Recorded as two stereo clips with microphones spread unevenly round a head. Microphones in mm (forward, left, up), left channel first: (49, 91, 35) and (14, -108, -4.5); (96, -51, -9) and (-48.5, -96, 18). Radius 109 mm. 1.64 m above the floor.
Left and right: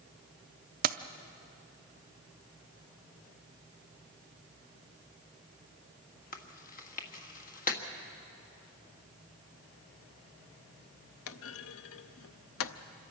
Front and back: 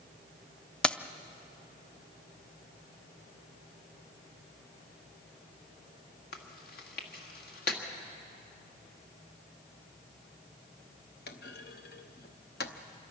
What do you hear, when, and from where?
0.8 s keys jangling: 80° right, 0.5 m
6.3 s chewing: 55° left, 1.6 m
11.3 s a clunk: 70° left, 0.7 m